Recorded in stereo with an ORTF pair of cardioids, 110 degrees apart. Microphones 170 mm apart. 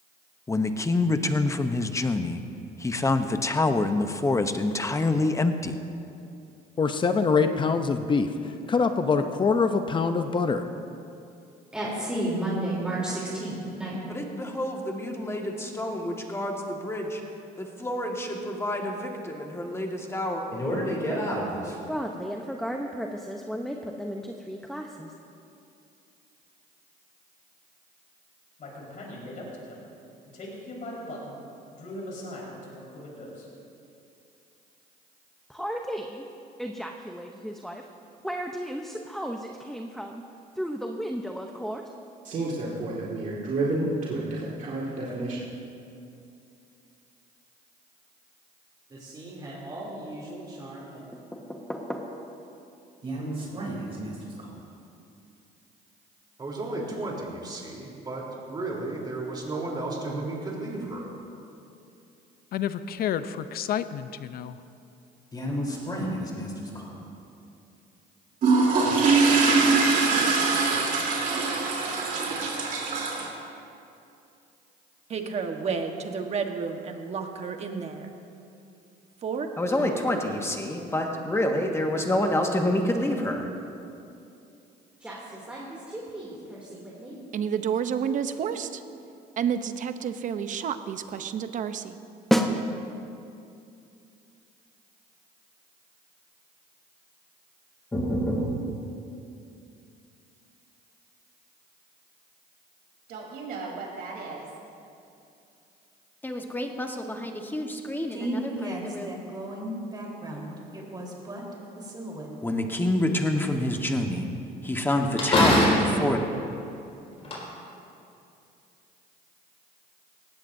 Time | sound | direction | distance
0.5 | a man speaking | 20° left | 0.8 m
6.8 | a man speaking | 30° left | 0.6 m
11.7 | a woman speaking | 5° right | 3.5 m
14.1 | a woman speaking | 15° left | 1.8 m
20.5 | a man speaking | 20° left | 3 m
21.9 | a woman speaking | straight ahead | 0.8 m
28.6 | a man speaking | 50° left | 4.5 m
35.5 | a woman speaking | straight ahead | 0.7 m
42.2 | a man speaking | 45° right | 2 m
48.9 | a man speaking | 25° right | 3 m
51.1 | knocking | 5° left | 1.3 m
53.0 | a man speaking | 35° right | 3.5 m
56.4 | a man speaking | 25° right | 3.5 m
62.5 | a woman speaking | 65° left | 0.6 m
65.3 | a man speaking | 25° left | 4 m
68.4 | a toilet flushing | 55° right | 3 m
75.1 | a woman speaking | 40° right | 1.4 m
79.6 | a man speaking | 15° left | 1.6 m
85.0 | a woman speaking | 5° right | 3 m
87.3 | a woman speaking | 50° right | 0.8 m
92.3 | a snare drum | straight ahead | 0.9 m
97.9 | knocking | 15° left | 5 m
103.1 | a woman speaking | 65° right | 4 m
106.2 | a woman speaking | 10° left | 1.3 m
108.1 | a woman speaking | 25° right | 4 m
112.4 | a man speaking | 10° left | 1.3 m
115.2 | a door slam | 40° left | 4.5 m